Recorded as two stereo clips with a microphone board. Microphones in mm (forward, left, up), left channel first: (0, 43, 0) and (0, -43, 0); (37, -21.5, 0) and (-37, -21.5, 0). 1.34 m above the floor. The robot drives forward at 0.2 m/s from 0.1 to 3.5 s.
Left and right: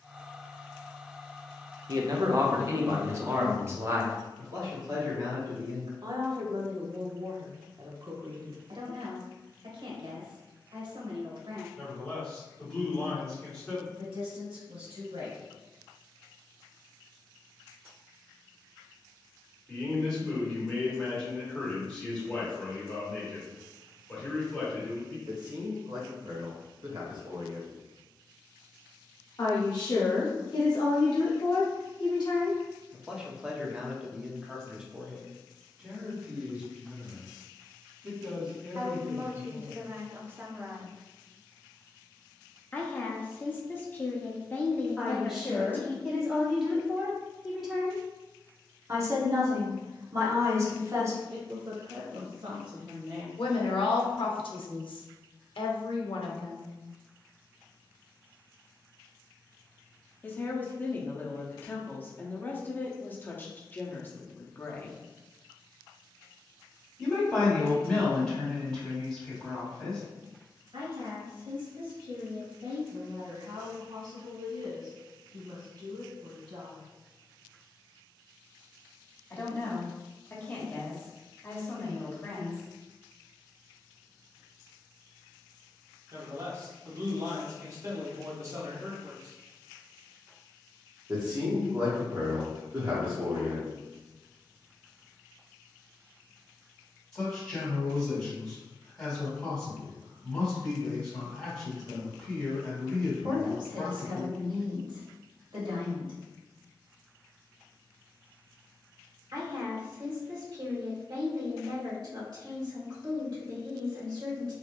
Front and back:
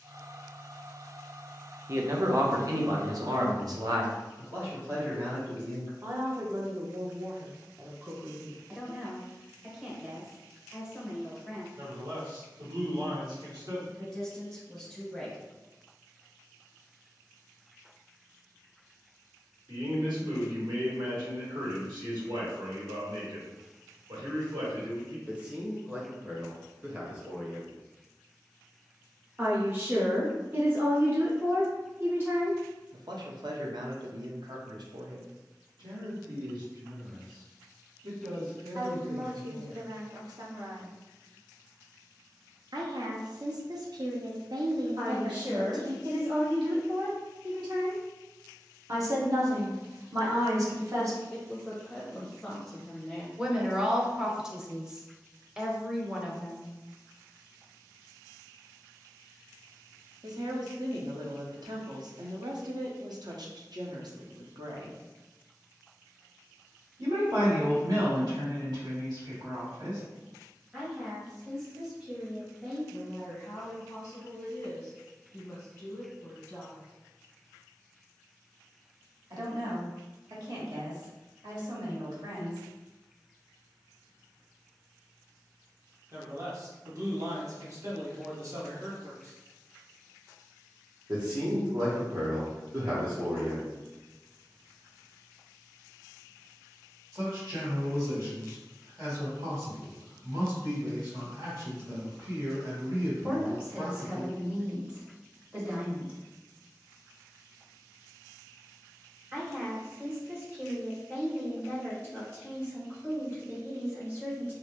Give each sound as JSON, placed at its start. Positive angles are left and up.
{"t": 1.9, "sound": "a man speaking", "azimuth_deg": -130, "distance_m": 0.6}
{"t": 4.4, "sound": "a man speaking", "azimuth_deg": -130, "distance_m": 1.7}
{"t": 6.0, "sound": "a woman speaking", "azimuth_deg": -125, "distance_m": 0.6}
{"t": 8.7, "sound": "a woman speaking", "azimuth_deg": -100, "distance_m": 1.0}
{"t": 11.8, "sound": "a man speaking", "azimuth_deg": 165, "distance_m": 1.3}
{"t": 13.9, "sound": "a woman speaking", "azimuth_deg": -90, "distance_m": 1.9}
{"t": 19.7, "sound": "a man speaking", "azimuth_deg": 170, "distance_m": 1.8}
{"t": 25.3, "sound": "a man speaking", "azimuth_deg": -110, "distance_m": 1.2}
{"t": 29.4, "sound": "a woman speaking", "azimuth_deg": 120, "distance_m": 0.7}
{"t": 32.9, "sound": "a man speaking", "azimuth_deg": -170, "distance_m": 0.7}
{"t": 35.8, "sound": "a man speaking", "azimuth_deg": -170, "distance_m": 1.4}
{"t": 38.8, "sound": "a woman speaking", "azimuth_deg": -150, "distance_m": 0.8}
{"t": 42.7, "sound": "a woman speaking", "azimuth_deg": 155, "distance_m": 0.6}
{"t": 45.0, "sound": "a woman speaking", "azimuth_deg": 180, "distance_m": 1.7}
{"t": 48.9, "sound": "a woman speaking", "azimuth_deg": -140, "distance_m": 1.1}
{"t": 51.3, "sound": "a woman speaking", "azimuth_deg": -85, "distance_m": 0.6}
{"t": 53.4, "sound": "a woman speaking", "azimuth_deg": 100, "distance_m": 0.7}
{"t": 60.2, "sound": "a woman speaking", "azimuth_deg": 155, "distance_m": 0.8}
{"t": 67.0, "sound": "a woman speaking", "azimuth_deg": 170, "distance_m": 1.9}
{"t": 70.7, "sound": "a woman speaking", "azimuth_deg": -100, "distance_m": 1.5}
{"t": 72.9, "sound": "a woman speaking", "azimuth_deg": -75, "distance_m": 0.8}
{"t": 79.3, "sound": "a woman speaking", "azimuth_deg": 155, "distance_m": 1.4}
{"t": 86.1, "sound": "a man speaking", "azimuth_deg": -135, "distance_m": 1.1}
{"t": 91.1, "sound": "a man speaking", "azimuth_deg": -145, "distance_m": 0.9}
{"t": 97.1, "sound": "a man speaking", "azimuth_deg": 170, "distance_m": 2.0}
{"t": 103.2, "sound": "a woman speaking", "azimuth_deg": -110, "distance_m": 1.7}
{"t": 109.3, "sound": "a woman speaking", "azimuth_deg": -120, "distance_m": 2.0}